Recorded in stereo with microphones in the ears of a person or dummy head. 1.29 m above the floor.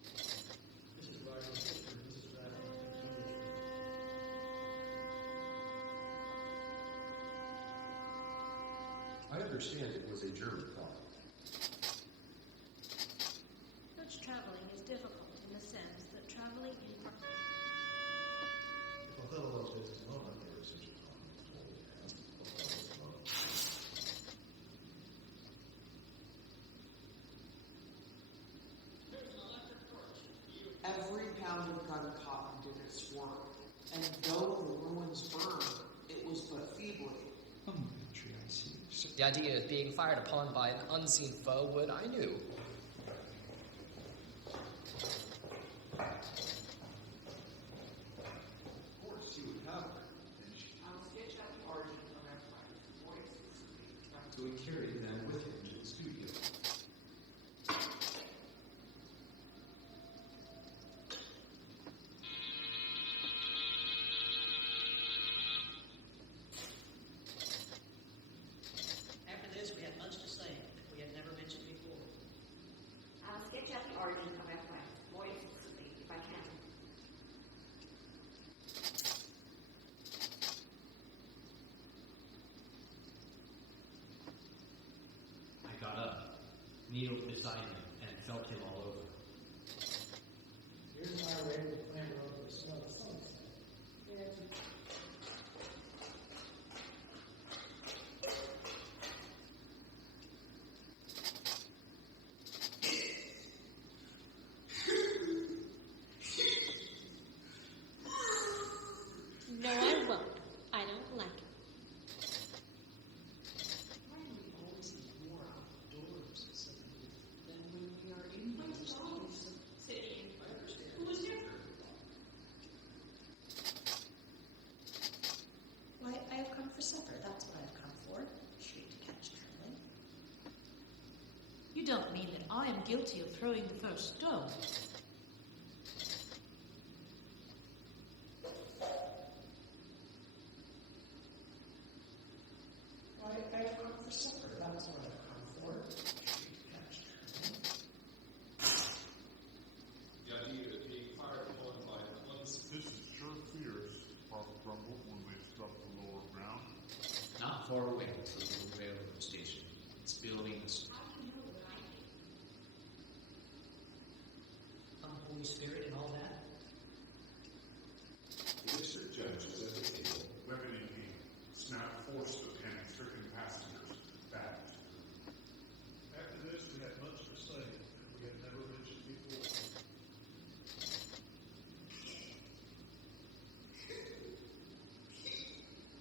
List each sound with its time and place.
0.9 s a man speaking: 75° left (ahead or behind), 2.5 m
2.5 s a flute: 50° left (ahead or behind), 0.9 m
9.3 s a man speaking: 45° right (ahead or behind), 0.6 m
14.0 s a woman speaking: 60° left (ahead or behind), 0.6 m
17.2 s a trumpet: 60° right (ahead or behind), 0.8 m
19.1 s a man speaking: 40° right (ahead or behind), 1.0 m
23.2 s tearing paper: 25° right (ahead or behind), 3 m
29.0 s a man speaking: 30° left (ahead or behind), 1.4 m
30.8 s a woman speaking: 25° left (ahead or behind), 1.8 m
37.7 s a man speaking: 30° left (ahead or behind), 0.5 m
39.2 s a man speaking: 75° right (ahead or behind), 0.5 m
42.5 s footsteps: 35° left (ahead or behind), 1.6 m; by 48.7 s 20° right (ahead or behind), 6.5 m
48.8 s a man speaking: 30° left (ahead or behind), 1.4 m
50.8 s a woman speaking: 40° right (ahead or behind), 3 m
54.3 s a man speaking: 70° left (ahead or behind), 1.5 m
57.7 s a pop: 5° left (ahead or behind), 1.2 m
62.2 s a buzzer: 65° left (ahead or behind), 1.6 m
66.5 s a gunshot: 30° left (ahead or behind), 1.2 m
69.2 s a man speaking: 5° left (ahead or behind), 1.4 m
73.2 s a woman speaking: 10° left (ahead or behind), 2 m
79.0 s scissors: 50° left (ahead or behind), 0.8 m
85.7 s a man speaking: 15° left (ahead or behind), 1.2 m
90.9 s a man speaking: 50° left (ahead or behind), 1.2 m
94.5 s running footsteps: 10° left (ahead or behind), 1.5 m
98.2 s a cowbell: 10° right (ahead or behind), 0.6 m
102.8 s a gasp: 60° left (ahead or behind), 2.5 m
109.5 s a woman speaking: 30° right (ahead or behind), 0.5 m
114.0 s a woman speaking: 20° left (ahead or behind), 1.1 m
118.6 s a woman speaking: 65° left (ahead or behind), 2.5 m
120.4 s a man speaking: 65° left (ahead or behind), 1.8 m
126.0 s a woman speaking: 50° left (ahead or behind), 0.8 m
131.8 s a woman speaking: 80° left, 0.6 m
138.4 s a whoosh: 45° left (ahead or behind), 1.7 m
143.2 s a woman speaking: 70° left (ahead or behind), 2.5 m
148.6 s a whoosh: 15° right (ahead or behind), 0.7 m
150.2 s a man speaking: 65° left (ahead or behind), 1.5 m
152.7 s a man speaking: 15° right (ahead or behind), 0.6 m
157.4 s a man speaking: 55° left (ahead or behind), 1.1 m
160.9 s a woman speaking: 35° right (ahead or behind), 2.5 m
165.0 s a man speaking: 30° right (ahead or behind), 1.6 m
168.6 s a man speaking: 85° left, 1.7 m
170.4 s a man speaking: 20° left (ahead or behind), 1.7 m
176.1 s a man speaking: 55° left (ahead or behind), 2 m
181.9 s a gasp: 45° left (ahead or behind), 1.1 m